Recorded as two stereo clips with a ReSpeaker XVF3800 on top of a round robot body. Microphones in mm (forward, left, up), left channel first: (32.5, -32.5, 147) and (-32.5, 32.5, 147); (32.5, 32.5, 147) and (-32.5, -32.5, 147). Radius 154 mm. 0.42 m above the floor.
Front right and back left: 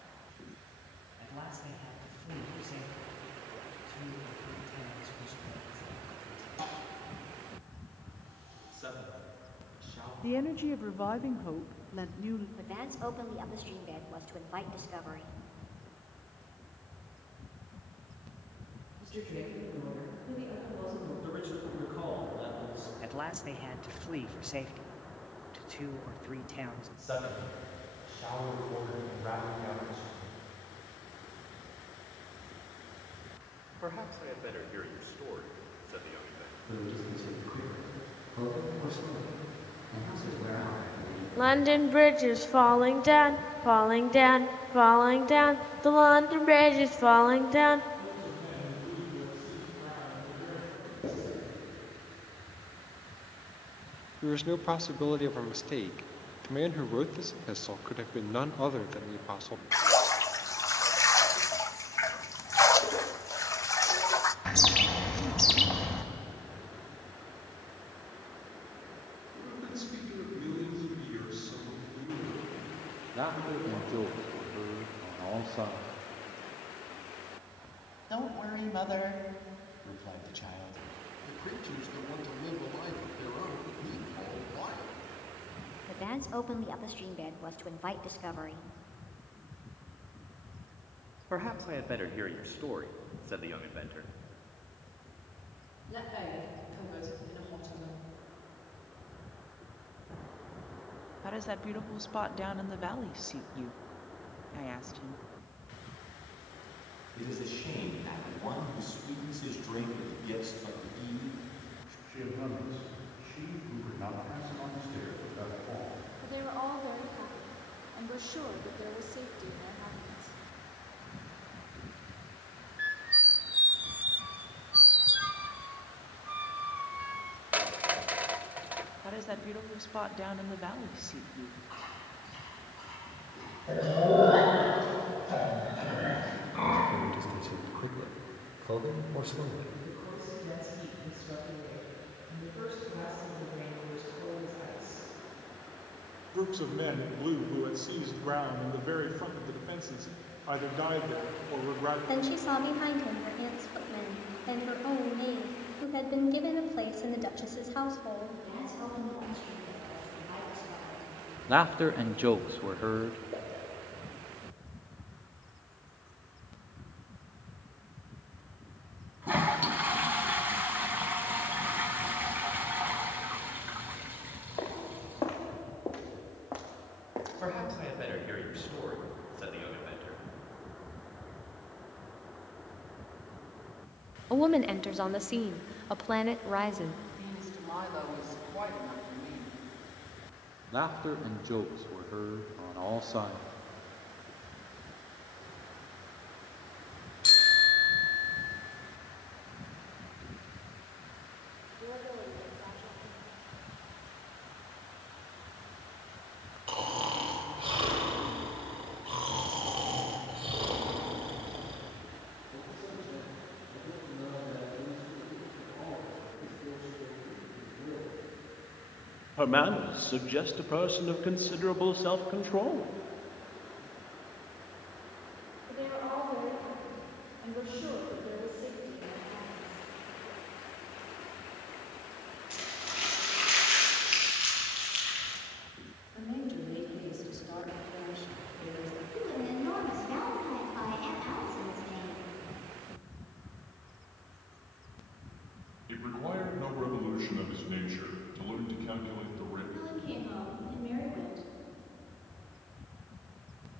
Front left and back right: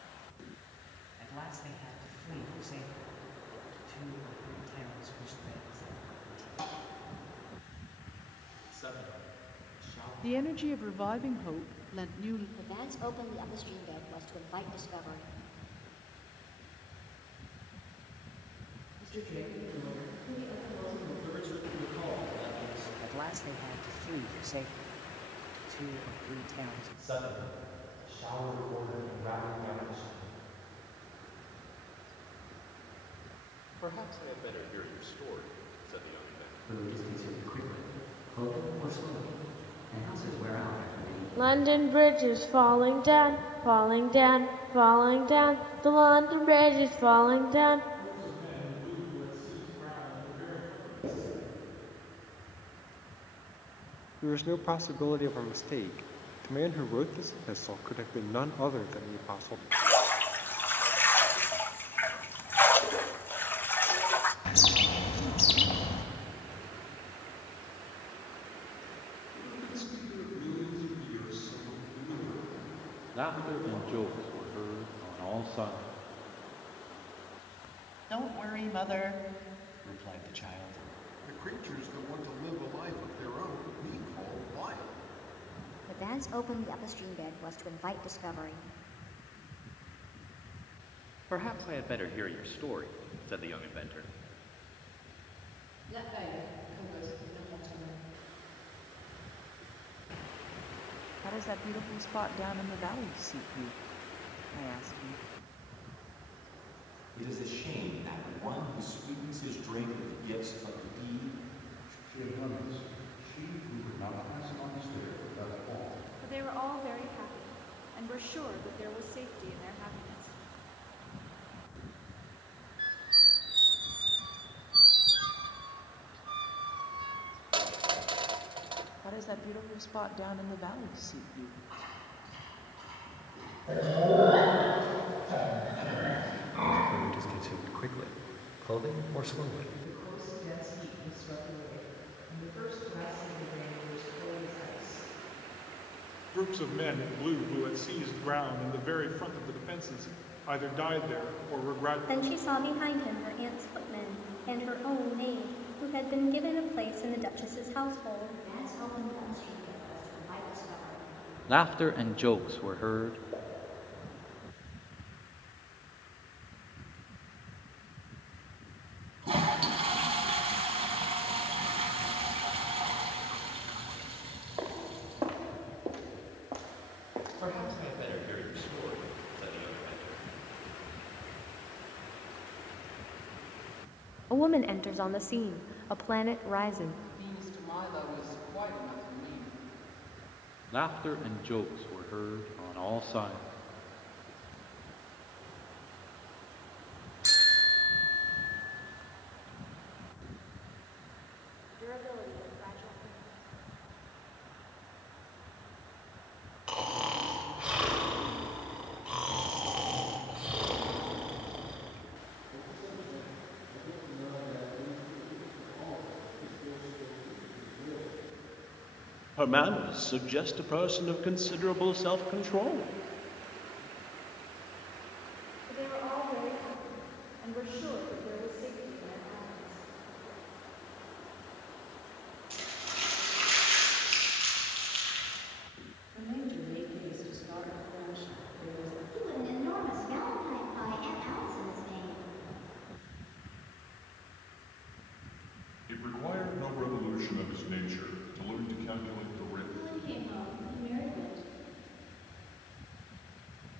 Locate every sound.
1.2 s a man speaking: 140° left, 3.5 m
6.6 s a thud: 130° left, 4.5 m
8.7 s a man speaking: 95° left, 5 m
10.2 s a woman speaking: 30° right, 0.8 m
12.6 s a woman speaking: 65° left, 1.7 m
19.0 s a woman speaking: 135° left, 6 m
21.2 s a man speaking: 155° right, 6.5 m
23.0 s a man speaking: 150° right, 1.2 m
27.0 s a man speaking: 135° right, 4 m
33.8 s a man speaking: 75° left, 2 m
36.7 s a man speaking: 165° left, 6 m
41.4 s singing: 135° right, 0.7 m
48.0 s a man speaking: 165° left, 5 m
51.0 s writing: 135° right, 8.5 m
54.2 s a man speaking: 30° left, 0.8 m
59.7 s a splash: 15° right, 0.5 m
64.5 s a bird: 40° left, 1.1 m
69.3 s a man speaking: 90° left, 6.5 m
73.1 s a man speaking: 155° left, 1.3 m
78.1 s a man speaking: 30° right, 1.8 m
81.2 s a man speaking: 75° right, 2.5 m
85.9 s a woman speaking: 15° left, 1.3 m
91.3 s a man speaking: 100° left, 1.2 m
95.9 s a woman speaking: 110° right, 6.5 m
101.2 s a woman speaking: 30° left, 0.8 m
107.2 s a man speaking: 95° right, 5.5 m
112.1 s a man speaking: 75° left, 3.5 m
116.2 s a woman speaking: 155° left, 2 m
122.8 s a squeak: 155° right, 0.6 m
129.0 s a woman speaking: 55° left, 1.3 m
131.7 s chewing: 140° right, 8.5 m
136.9 s a man speaking: 130° left, 2.5 m
139.8 s a woman speaking: 120° left, 7 m
146.3 s a man speaking: 120° left, 2.0 m
152.1 s a woman speaking: 15° right, 1.7 m
158.3 s a woman speaking: 160° left, 6.5 m
161.5 s a man speaking: 100° left, 0.8 m
163.3 s a pop: 150° left, 2.5 m
169.2 s a toilet flushing: 155° right, 0.9 m
174.6 s footsteps: 90° right, 3.5 m; by 177.3 s 175° right, 2.5 m
177.4 s a man speaking: 145° right, 4 m
184.3 s a woman speaking: 55° left, 0.8 m
187.0 s a woman speaking: 80° left, 3.5 m
190.7 s a man speaking: 115° left, 1.0 m
197.2 s a bicycle bell: 85° right, 4 m
201.7 s a woman speaking: 155° left, 2.0 m
206.7 s snoring: 145° left, 2.5 m
212.5 s a man speaking: 160° right, 7.5 m
219.4 s a man speaking: 15° right, 1.2 m
225.7 s a woman speaking: 150° left, 3 m
232.5 s crumpling: 150° right, 7 m
236.1 s a woman speaking: 100° right, 4.5 m
239.1 s a woman speaking: 140° right, 8 m
245.9 s a man speaking: 100° left, 3.5 m
249.7 s a woman speaking: 145° right, 7.5 m